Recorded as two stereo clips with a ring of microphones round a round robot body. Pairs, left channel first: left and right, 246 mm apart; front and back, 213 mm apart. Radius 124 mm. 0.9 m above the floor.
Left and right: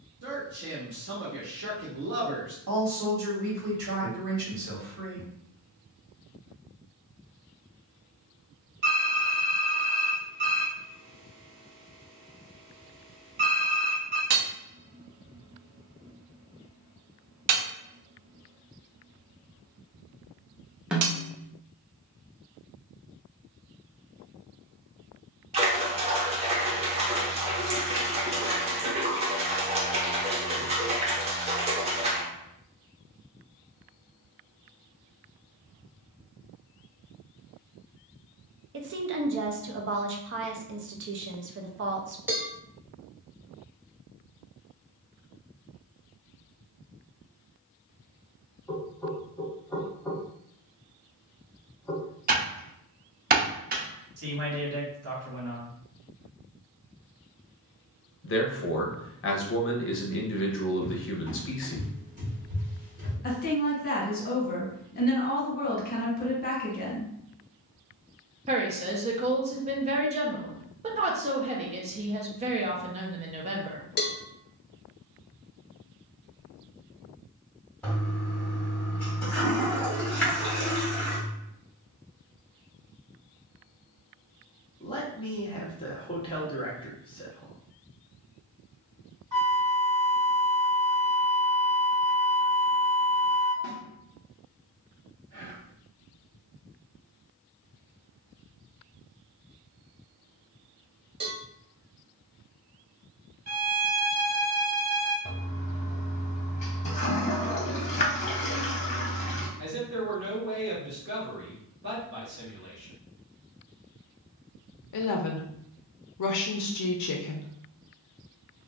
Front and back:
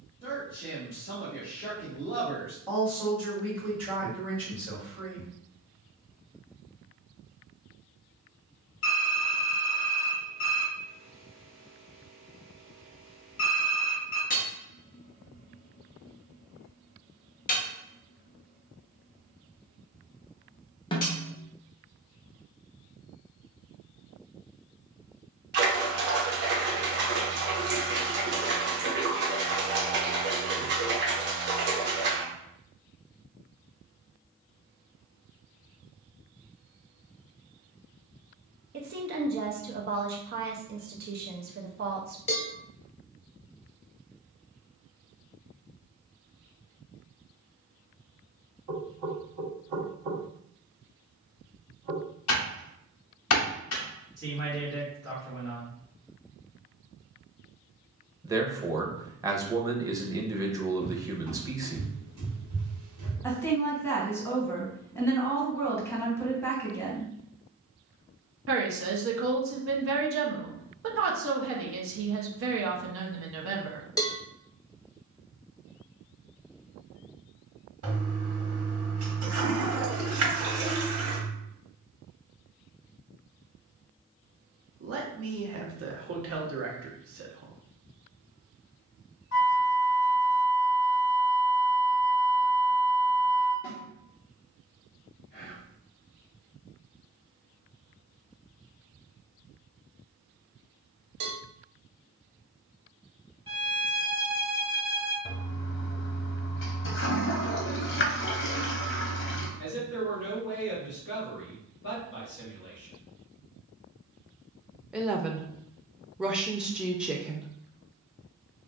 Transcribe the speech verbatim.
Search him, some of your shirking lovers. All soldier weakly tried to wrench himself free. It seemed unjust to abolish pious institutions for the false. See, my dear doctor went on. Therefore, as woman is an individual of the human species. A thing like that is over, and then all the world cannot put it back again. Perry says the colds have been very general, but not so heavy as he has very often known them in November. Let me have the hotel directory, said Holmes. As if there were no way of discovery but by simulation. eleven. Russian stewed chicken.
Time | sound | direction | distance
0.2 | a man speaking | 75° right | 1.5 m
2.7 | a man speaking | 85° right | 1.9 m
8.8 | typing on a keyboard | 45° right | 1.6 m
14.3 | hammering | 60° right | 0.6 m
20.9 | a snare drum | 10° right | 0.7 m
25.5 | a splash | 150° right | 0.6 m
38.7 | a woman speaking | 130° right | 0.6 m
42.3 | a cowbell | 15° right | 0.6 m
48.7 | knocking | 175° left | 1.1 m
52.3 | typing on a keyboard | 30° right | 0.8 m
54.2 | a man speaking | 90° right | 1.9 m
58.2 | a man speaking | 110° left | 0.8 m
60.8 | a cupboard door | 150° right | 1.3 m
63.2 | a woman speaking | 70° left | 1.0 m
68.5 | a woman speaking | 155° right | 0.8 m
74.0 | a cowbell | 65° left | 0.5 m
77.8 | a toilet flushing | 175° left | 1.4 m
84.8 | a man speaking | 160° left | 1.0 m
89.3 | a flute | 55° right | 1.8 m
93.6 | a snare drum | 55° right | 1.4 m
95.3 | whispering | 60° right | 1.8 m
101.2 | a cowbell | 160° right | 0.7 m
103.5 | a violin | 110° right | 1.0 m
105.2 | a toilet flushing | 30° left | 0.7 m
109.6 | a man speaking | 45° right | 1.5 m
114.9 | a woman speaking | 95° left | 0.5 m